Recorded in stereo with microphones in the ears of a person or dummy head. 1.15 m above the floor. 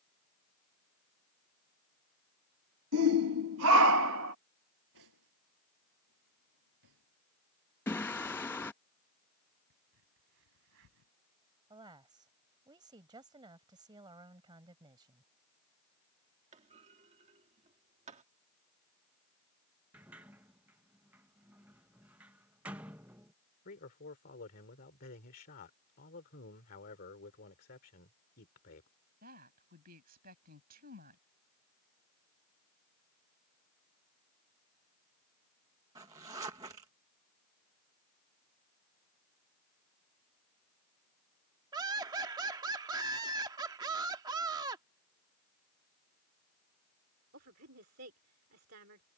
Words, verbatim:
Alas, we see just enough to seal our own condemnation. Three or four followed him without betting his shot, all of whom, however, with one exception, eat the paper. That would be expecting too much. Oh, for goodness sake, I stammered.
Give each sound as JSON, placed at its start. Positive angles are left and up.
{"t": 2.9, "sound": "a shout", "side_deg": -80}
{"t": 4.9, "sound": "cutlery clinking", "side_deg": -80}
{"t": 7.9, "sound": "singing", "side_deg": 10}
{"t": 9.7, "sound": "a crack", "side_deg": -75}
{"t": 11.7, "sound": "a woman speaking", "side_deg": -20}
{"t": 16.5, "sound": "a clunk", "side_deg": -30}
{"t": 19.9, "sound": "a sliding door", "side_deg": -5}
{"t": 23.6, "sound": "a man speaking", "side_deg": 45}
{"t": 29.2, "sound": "a woman speaking", "side_deg": -50}
{"t": 36.0, "sound": "a zipper", "side_deg": -20}
{"t": 41.7, "sound": "laughter", "side_deg": -20}
{"t": 47.3, "sound": "a woman speaking", "side_deg": -55}